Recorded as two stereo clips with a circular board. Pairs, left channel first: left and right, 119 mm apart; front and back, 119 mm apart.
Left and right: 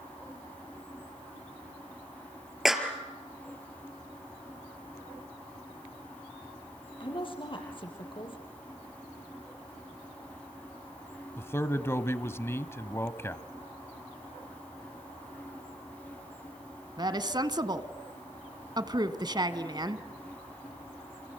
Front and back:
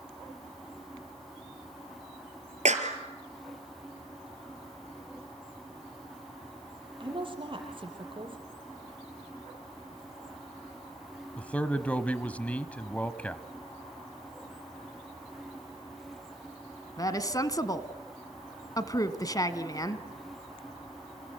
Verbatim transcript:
I must not, said Freckles. The third adobe was neat and well kept. That is sensible, approved the Shaggy Man.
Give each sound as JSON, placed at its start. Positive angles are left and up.
{"t": 2.6, "sound": "a clap", "azimuth_deg": -175, "distance_m": 3.5}
{"t": 7.0, "sound": "a woman speaking", "azimuth_deg": 135, "distance_m": 7.0}
{"t": 11.4, "sound": "a man speaking", "azimuth_deg": 60, "distance_m": 1.1}
{"t": 17.0, "sound": "a woman speaking", "azimuth_deg": -50, "distance_m": 1.6}